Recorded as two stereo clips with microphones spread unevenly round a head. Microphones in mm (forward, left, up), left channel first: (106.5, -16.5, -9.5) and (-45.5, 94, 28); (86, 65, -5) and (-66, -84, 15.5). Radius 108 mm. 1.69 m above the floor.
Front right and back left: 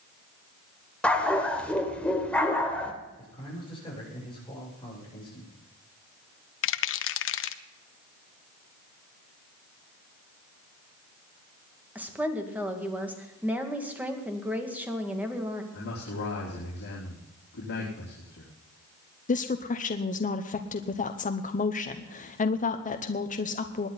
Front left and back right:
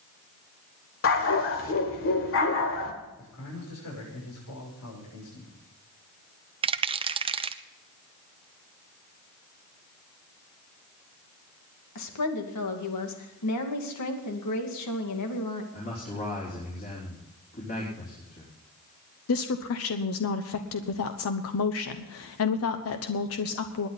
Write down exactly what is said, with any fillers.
The crime was discovered in his wall-hung basement. A splendid fellow he was, manly strength and grace showing in every line. I must arise and examine. Good night, my sister. This repression was not effected without some commotion, and without that tumultuous uproar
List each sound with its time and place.
1.0 s a dog barking: 60° left, 2.0 m
3.2 s a man speaking: 30° left, 7.5 m
6.6 s a rattle: 65° right, 0.6 m
11.9 s a woman speaking: 60° left, 2.5 m
15.7 s a man speaking: 5° right, 4 m
19.3 s a woman speaking: 20° left, 0.9 m